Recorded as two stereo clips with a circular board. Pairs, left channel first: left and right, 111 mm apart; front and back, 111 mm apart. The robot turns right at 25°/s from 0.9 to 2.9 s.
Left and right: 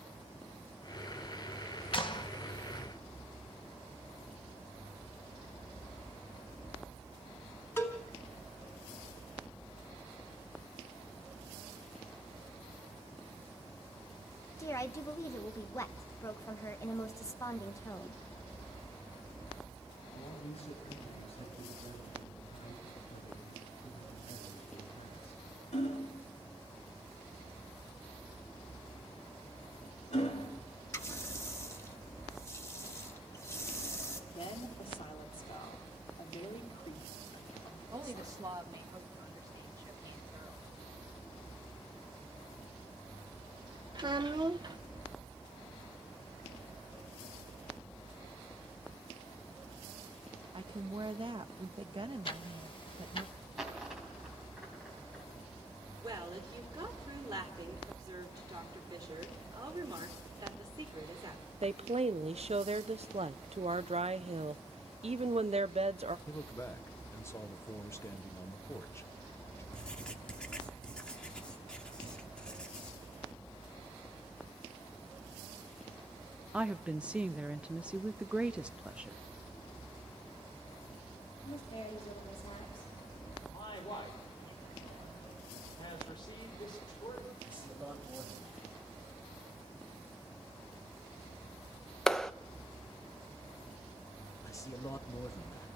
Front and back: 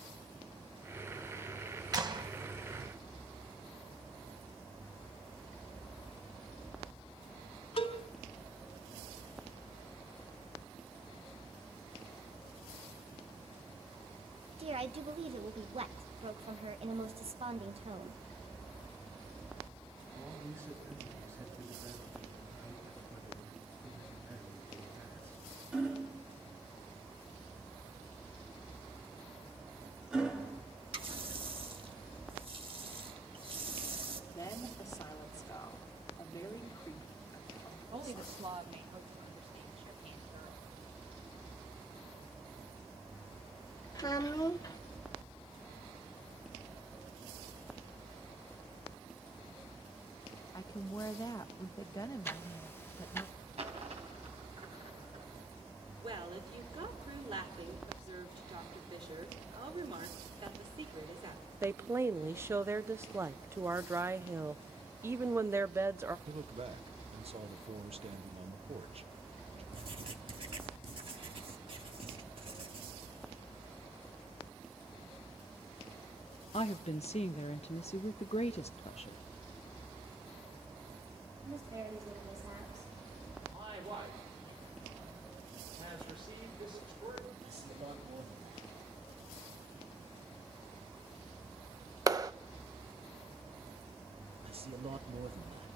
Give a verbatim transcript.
Dear, I do believe it will be wet, broke from her in a most desponding tone. Then the silence fell. A very creep. Only the Slav may hope to understand Chopin thoroughly. Mommy? I can wear that with a gun in my hand, but no. Well, if you've got through laughing, observed Doctor Fisher, I'll remark that the secret is out. They plainly show their dislike to our dry hill, even when their beds are... He looked back and saw the form standing on the porch. I have been seeing their intimacy with the greatest pleasure. Miss Perry's in this house. My wife has received this extraordinary piece of order. I see a lot more than that.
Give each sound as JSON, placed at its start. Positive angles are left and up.
{"t": 1.9, "sound": "a clap", "azimuth_deg": 130, "distance_m": 1.1}
{"t": 7.8, "sound": "a cowbell", "azimuth_deg": 25, "distance_m": 3.0}
{"t": 14.6, "sound": "a woman speaking", "azimuth_deg": 150, "distance_m": 1.5}
{"t": 20.1, "sound": "a man speaking", "azimuth_deg": 115, "distance_m": 10.0}
{"t": 25.7, "sound": "hammering", "azimuth_deg": 95, "distance_m": 3.0}
{"t": 30.9, "sound": "a running tap", "azimuth_deg": 150, "distance_m": 1.3}
{"t": 34.3, "sound": "a woman speaking", "azimuth_deg": 60, "distance_m": 3.5}
{"t": 37.9, "sound": "a woman speaking", "azimuth_deg": -150, "distance_m": 2.5}
{"t": 44.0, "sound": "a child speaking", "azimuth_deg": -50, "distance_m": 0.7}
{"t": 50.5, "sound": "a woman speaking", "azimuth_deg": -55, "distance_m": 1.4}
{"t": 52.2, "sound": "ticking", "azimuth_deg": 65, "distance_m": 0.9}
{"t": 53.6, "sound": "a dropped coin", "azimuth_deg": -175, "distance_m": 3.5}
{"t": 56.0, "sound": "a woman speaking", "azimuth_deg": -145, "distance_m": 4.0}
{"t": 61.6, "sound": "a woman speaking", "azimuth_deg": -110, "distance_m": 0.7}
{"t": 66.3, "sound": "a man speaking", "azimuth_deg": 155, "distance_m": 1.2}
{"t": 69.7, "sound": "writing", "azimuth_deg": 170, "distance_m": 1.5}
{"t": 76.5, "sound": "a woman speaking", "azimuth_deg": -10, "distance_m": 0.5}
{"t": 81.5, "sound": "a woman speaking", "azimuth_deg": 125, "distance_m": 3.5}
{"t": 83.5, "sound": "a man speaking", "azimuth_deg": 140, "distance_m": 6.5}
{"t": 87.4, "sound": "a man speaking", "azimuth_deg": -170, "distance_m": 10.0}
{"t": 92.1, "sound": "a clap", "azimuth_deg": 170, "distance_m": 0.6}
{"t": 94.4, "sound": "a man speaking", "azimuth_deg": 150, "distance_m": 0.9}